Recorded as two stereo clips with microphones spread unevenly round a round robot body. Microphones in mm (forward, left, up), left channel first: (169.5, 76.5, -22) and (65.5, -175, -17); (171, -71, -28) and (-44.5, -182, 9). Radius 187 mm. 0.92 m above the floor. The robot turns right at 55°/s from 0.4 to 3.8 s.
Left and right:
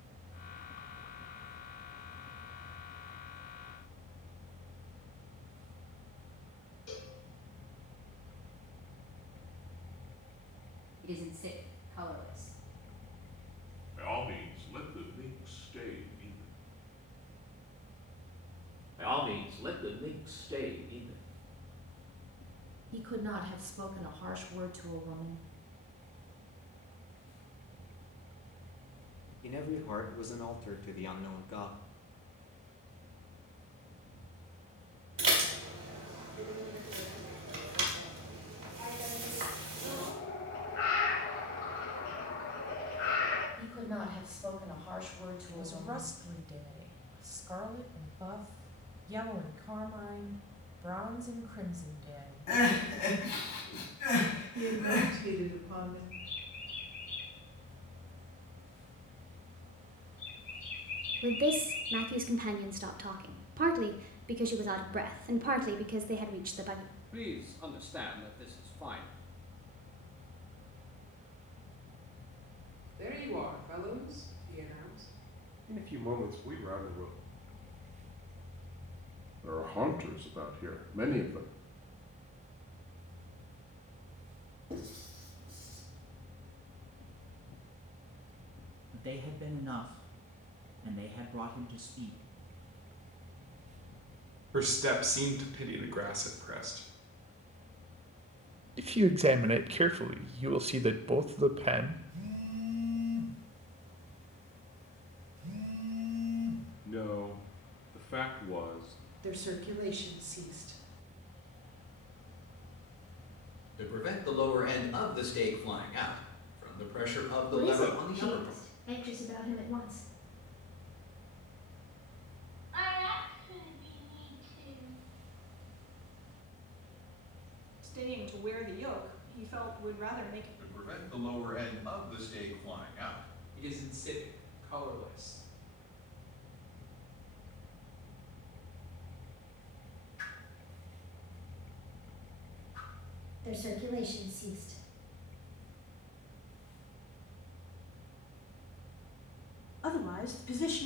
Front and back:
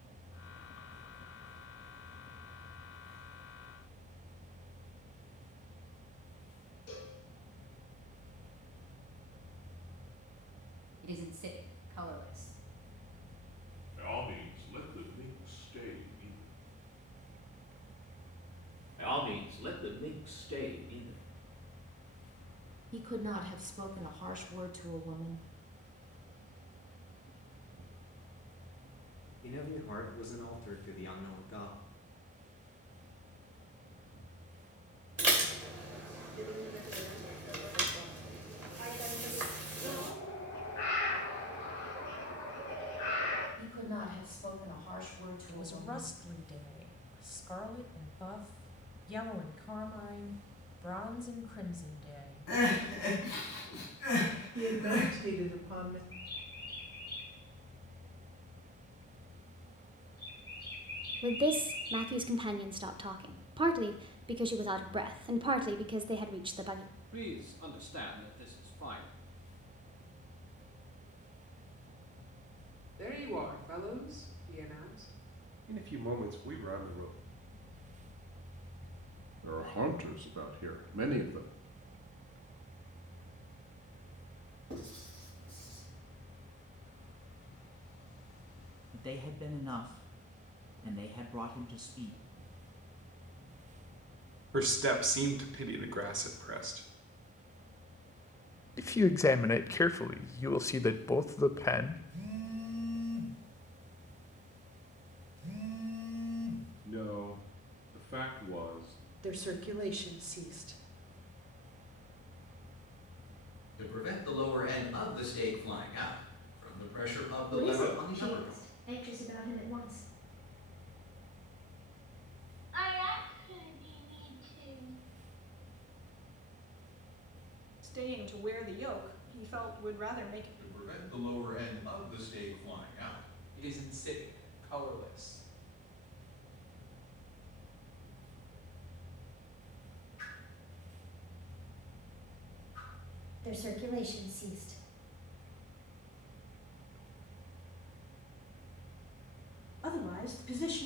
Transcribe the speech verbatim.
It is insipid, colorless. By all means, let the minx stay in them. By all means, let the minx stay in them. He could not have spoken a harsh word to a woman. In every heart was an altar to the unknown God. He could not have spoken a harsh word to a woman. It was a rustly day, scarlet and buff, yellow and carmine, bronze and crimson day. He had meditated upon them. With this, Matthew's companion stopped talking, partly because she was out of breath, and partly because they had reached the buggy. Please understand that this is fine. There you are, fellows, he announced. In a few moments, we were out of the room. There are haunters about here, many of them. They had been enough, and they had brought him to speed. Her step seemed to pity the grass it pressed. If you examine it carefully, you will see that both the pen No, the fact was their circulation ceased. To prevent the lower end of the stake flying out from the pressure of the lever on the upper part. Anxious about him at once. I actually need to. Staying to wear the yoke, he felt would rather make it. To prevent the lower end of the stake flying out. It is insipid, colorless. Their circulation ceased. Otherwise, the position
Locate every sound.
6.9 s a cowbell: 60° left, 3.5 m
11.0 s a woman speaking: 160° right, 0.6 m
14.0 s a man speaking: 145° left, 2.5 m
19.0 s a man speaking: 170° left, 2.0 m
22.9 s a woman speaking: 90° right, 1.5 m
29.4 s a man speaking: 95° left, 1.2 m
35.2 s dishes clattering: 125° right, 1.7 m
40.0 s a bird: 75° left, 4 m
43.6 s a woman speaking: 150° left, 3 m
45.5 s a woman speaking: 50° right, 0.9 m
52.5 s crying: 85° left, 3 m
54.5 s a woman speaking: 115° right, 1.5 m
56.1 s a bird: 125° left, 1.1 m
61.2 s a woman speaking: 80° right, 0.6 m
67.1 s a man speaking: 160° left, 0.9 m
73.0 s a woman speaking: 145° right, 2 m
75.7 s a man speaking: 150° right, 0.6 m
79.4 s a man speaking: 170° left, 0.6 m
84.7 s writing: straight behind, 3 m
88.9 s a man speaking: 75° right, 1.0 m
94.5 s a man speaking: 135° right, 1.0 m
98.8 s a man speaking: 45° right, 0.5 m
102.1 s a phone buzzing: 105° right, 1.4 m
106.8 s a man speaking: 130° left, 0.7 m
109.2 s a woman speaking: 120° right, 1.3 m
113.8 s a man speaking: 75° left, 2.5 m
117.5 s a woman speaking: 130° left, 1.2 m
122.7 s a child speaking: 115° right, 2 m
127.8 s a woman speaking: 110° right, 1.7 m
130.6 s a man speaking: 140° left, 3 m
133.6 s a woman speaking: 175° right, 3 m
140.2 s a whoosh: 75° left, 3.5 m
143.4 s a woman speaking: 115° right, 1.9 m
149.8 s a woman speaking: 120° left, 1.3 m